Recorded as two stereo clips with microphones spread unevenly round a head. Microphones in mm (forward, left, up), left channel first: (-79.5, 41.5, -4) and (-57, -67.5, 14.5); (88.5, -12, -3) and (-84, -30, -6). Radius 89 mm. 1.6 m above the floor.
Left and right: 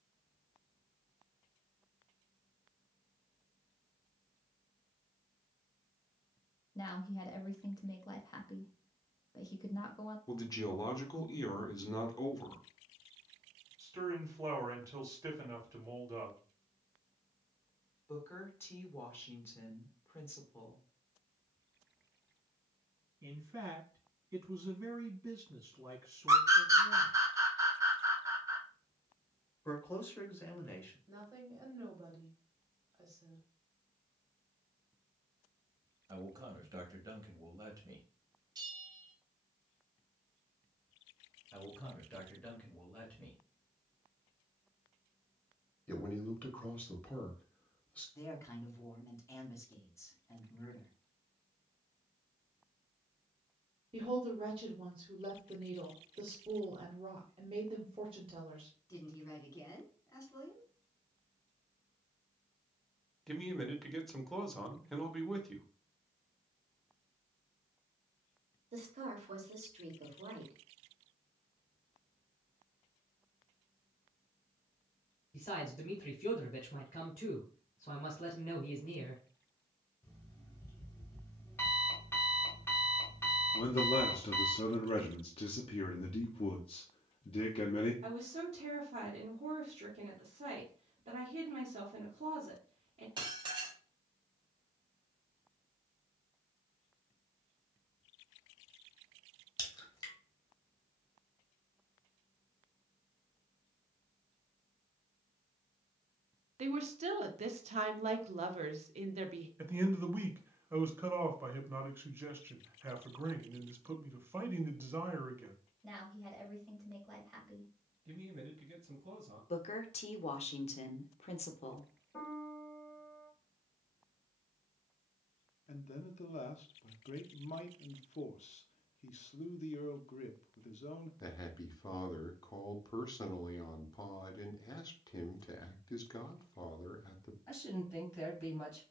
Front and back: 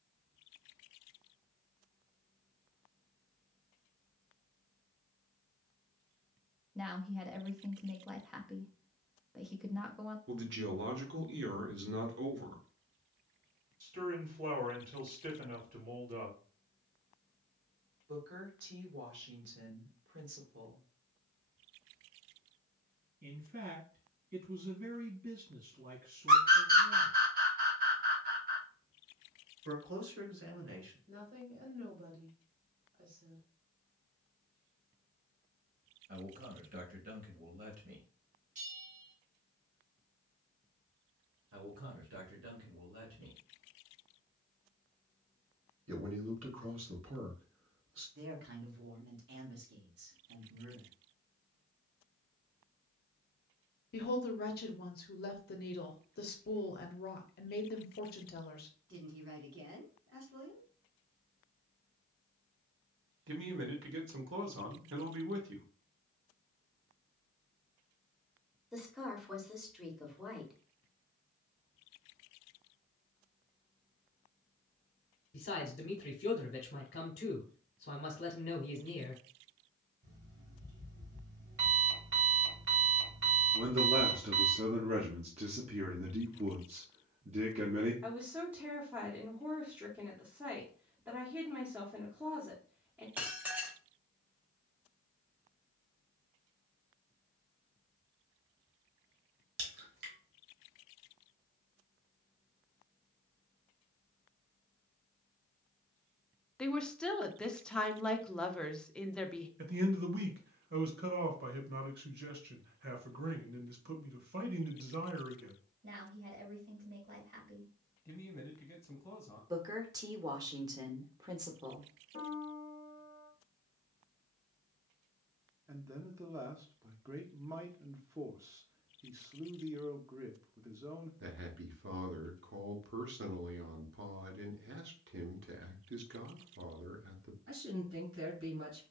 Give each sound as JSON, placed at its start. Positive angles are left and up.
{"t": 6.8, "sound": "a woman speaking", "azimuth_deg": 100, "distance_m": 0.5}
{"t": 10.3, "sound": "a man speaking", "azimuth_deg": 160, "distance_m": 0.9}
{"t": 13.8, "sound": "a man speaking", "azimuth_deg": -135, "distance_m": 1.7}
{"t": 18.1, "sound": "a woman speaking", "azimuth_deg": 170, "distance_m": 1.5}
{"t": 23.2, "sound": "a man speaking", "azimuth_deg": -140, "distance_m": 2.0}
{"t": 26.3, "sound": "a scream", "azimuth_deg": -140, "distance_m": 1.0}
{"t": 29.6, "sound": "a man speaking", "azimuth_deg": 170, "distance_m": 1.5}
{"t": 31.1, "sound": "a woman speaking", "azimuth_deg": -135, "distance_m": 1.6}
{"t": 36.1, "sound": "a man speaking", "azimuth_deg": -135, "distance_m": 1.3}
{"t": 38.5, "sound": "a bell", "azimuth_deg": -130, "distance_m": 1.1}
{"t": 41.5, "sound": "a man speaking", "azimuth_deg": 180, "distance_m": 1.2}
{"t": 45.9, "sound": "a man speaking", "azimuth_deg": 175, "distance_m": 1.6}
{"t": 48.1, "sound": "a man speaking", "azimuth_deg": 165, "distance_m": 1.0}
{"t": 53.9, "sound": "a woman speaking", "azimuth_deg": -20, "distance_m": 0.7}
{"t": 58.9, "sound": "a woman speaking", "azimuth_deg": 160, "distance_m": 2.5}
{"t": 63.3, "sound": "a man speaking", "azimuth_deg": -170, "distance_m": 1.1}
{"t": 68.7, "sound": "a woman speaking", "azimuth_deg": -85, "distance_m": 1.2}
{"t": 75.3, "sound": "a man speaking", "azimuth_deg": 40, "distance_m": 0.9}
{"t": 80.0, "sound": "an alarm clock", "azimuth_deg": 170, "distance_m": 2.5}
{"t": 83.5, "sound": "a man speaking", "azimuth_deg": 135, "distance_m": 0.6}
{"t": 88.0, "sound": "a woman speaking", "azimuth_deg": -95, "distance_m": 1.2}
{"t": 93.2, "sound": "dishes clattering", "azimuth_deg": -95, "distance_m": 0.9}
{"t": 99.6, "sound": "a crack", "azimuth_deg": 150, "distance_m": 1.3}
{"t": 106.6, "sound": "a woman speaking", "azimuth_deg": -80, "distance_m": 0.5}
{"t": 109.6, "sound": "a man speaking", "azimuth_deg": -150, "distance_m": 0.9}
{"t": 115.8, "sound": "a woman speaking", "azimuth_deg": -165, "distance_m": 2.5}
{"t": 118.0, "sound": "a man speaking", "azimuth_deg": -65, "distance_m": 1.5}
{"t": 119.5, "sound": "a woman speaking", "azimuth_deg": 115, "distance_m": 0.6}
{"t": 122.1, "sound": "a piano", "azimuth_deg": 25, "distance_m": 1.1}
{"t": 125.7, "sound": "a man speaking", "azimuth_deg": 110, "distance_m": 0.5}
{"t": 131.2, "sound": "a man speaking", "azimuth_deg": 155, "distance_m": 0.8}
{"t": 137.5, "sound": "a woman speaking", "azimuth_deg": 170, "distance_m": 2.5}